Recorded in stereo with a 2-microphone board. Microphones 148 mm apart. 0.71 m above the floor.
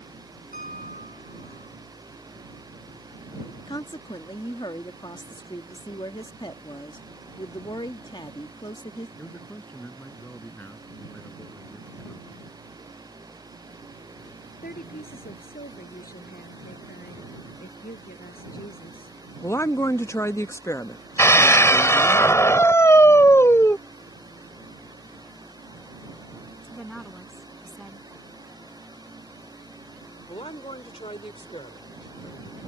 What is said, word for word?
Consequently, he hurried across the street to see where his pet was, with the worried tabby close at his... It was a question that might well be asked in the medical review. Thirty pieces of silver you shall have, they cried, if you give us Jesus. Well, I'm going to try the experiment. To the Nautilus, he said. Well, I'm going to try the experiment.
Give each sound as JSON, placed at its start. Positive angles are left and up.
{"t": 0.5, "sound": "a piano", "side_deg": 80}
{"t": 3.7, "sound": "a woman speaking", "side_deg": 30}
{"t": 9.2, "sound": "a man speaking", "side_deg": 10}
{"t": 14.6, "sound": "a woman speaking", "side_deg": 85}
{"t": 19.4, "sound": "a woman speaking", "side_deg": 20}
{"t": 21.2, "sound": "a scream", "side_deg": 20}
{"t": 26.6, "sound": "a woman speaking", "side_deg": 0}
{"t": 30.3, "sound": "a woman speaking", "side_deg": 40}